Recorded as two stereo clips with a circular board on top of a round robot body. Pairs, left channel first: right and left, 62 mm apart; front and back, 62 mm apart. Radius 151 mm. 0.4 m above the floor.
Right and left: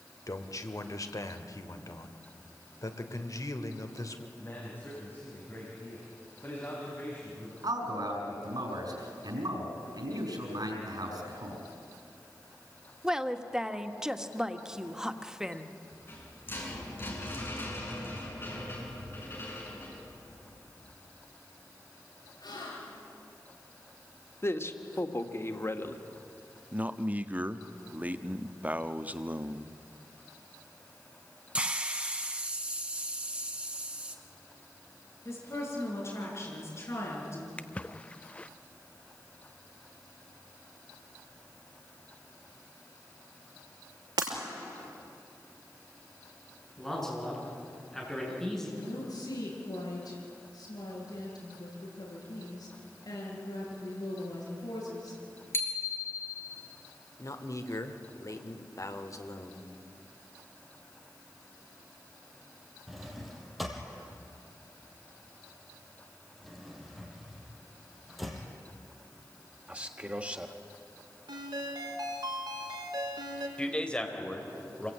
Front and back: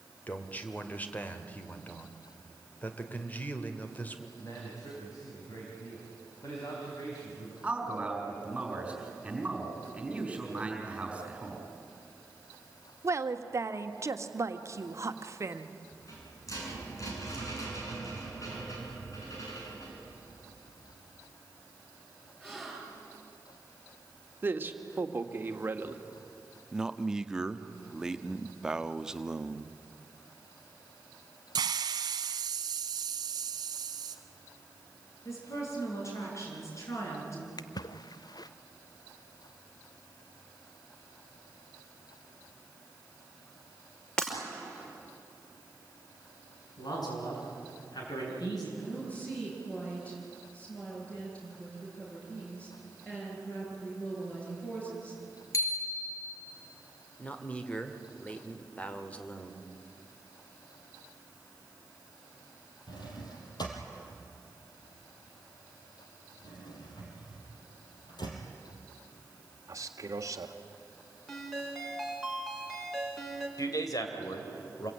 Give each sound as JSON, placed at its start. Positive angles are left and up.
{"t": 0.3, "sound": "a man speaking", "azimuth_deg": -65, "distance_m": 2.5}
{"t": 4.4, "sound": "a man speaking", "azimuth_deg": -35, "distance_m": 4.5}
{"t": 7.6, "sound": "a man speaking", "azimuth_deg": 110, "distance_m": 5.5}
{"t": 13.0, "sound": "a woman speaking", "azimuth_deg": 165, "distance_m": 1.6}
{"t": 15.9, "sound": "a rattle", "azimuth_deg": -35, "distance_m": 6.5}
{"t": 22.4, "sound": "a gasp", "azimuth_deg": -85, "distance_m": 6.5}
{"t": 24.4, "sound": "a man speaking", "azimuth_deg": -130, "distance_m": 2.0}
{"t": 26.7, "sound": "a man speaking", "azimuth_deg": 115, "distance_m": 1.2}
{"t": 31.6, "sound": "a hiss", "azimuth_deg": 165, "distance_m": 0.8}
{"t": 35.2, "sound": "a woman speaking", "azimuth_deg": -40, "distance_m": 8.0}
{"t": 37.6, "sound": "a splash", "azimuth_deg": -20, "distance_m": 0.6}
{"t": 44.2, "sound": "breaking glass", "azimuth_deg": 80, "distance_m": 5.5}
{"t": 46.8, "sound": "a man speaking", "azimuth_deg": -5, "distance_m": 7.5}
{"t": 48.8, "sound": "a woman speaking", "azimuth_deg": -70, "distance_m": 9.5}
{"t": 55.5, "sound": "a bicycle bell", "azimuth_deg": -35, "distance_m": 6.5}
{"t": 57.2, "sound": "a man speaking", "azimuth_deg": -65, "distance_m": 2.5}
{"t": 62.9, "sound": "a drawer", "azimuth_deg": 0, "distance_m": 4.0}
{"t": 69.7, "sound": "a man speaking", "azimuth_deg": 155, "distance_m": 1.7}
{"t": 71.3, "sound": "a ringtone", "azimuth_deg": 85, "distance_m": 4.5}
{"t": 73.6, "sound": "a man speaking", "azimuth_deg": -15, "distance_m": 3.0}